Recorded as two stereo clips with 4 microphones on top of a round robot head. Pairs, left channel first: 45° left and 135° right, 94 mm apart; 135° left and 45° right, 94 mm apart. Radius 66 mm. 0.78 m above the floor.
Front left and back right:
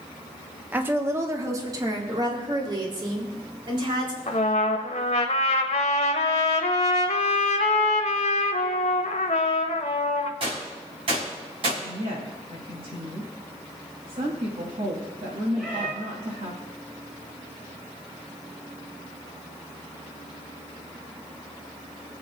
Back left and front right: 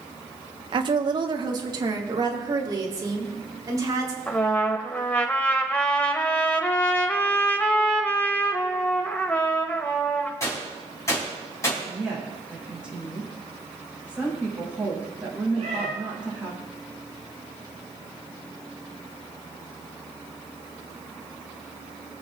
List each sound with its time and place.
0.7 s a woman speaking: 65° right, 1.1 m; by 4.2 s 100° right, 3.5 m
4.3 s a trumpet: 60° left, 0.9 m
10.4 s a gunshot: 165° right, 5 m
11.8 s a woman speaking: 120° right, 6.5 m
15.6 s a cat meowing: 60° right, 5.5 m